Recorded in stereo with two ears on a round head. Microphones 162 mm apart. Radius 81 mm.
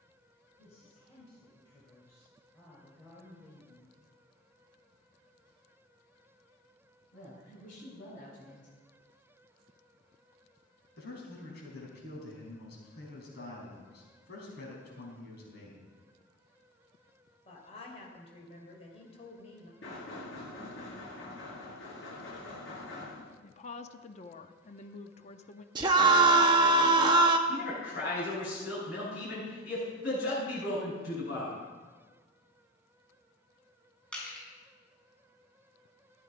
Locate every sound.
0.6 s a woman speaking: 40° left (ahead or behind), 4 m; by 4.0 s 10° right (ahead or behind), 3 m
7.1 s a woman speaking: 50° left (ahead or behind), 4.5 m
11.0 s a man speaking: 60° left (ahead or behind), 5 m
17.4 s a woman speaking: 35° left (ahead or behind), 3 m
19.8 s knocking: 75° left (ahead or behind), 5.5 m
23.4 s a woman speaking: 40° left (ahead or behind), 0.7 m
25.8 s a scream: 25° right (ahead or behind), 0.6 m
27.5 s a man speaking: 60° left (ahead or behind), 5.5 m
34.1 s crushing: 5° left (ahead or behind), 4.5 m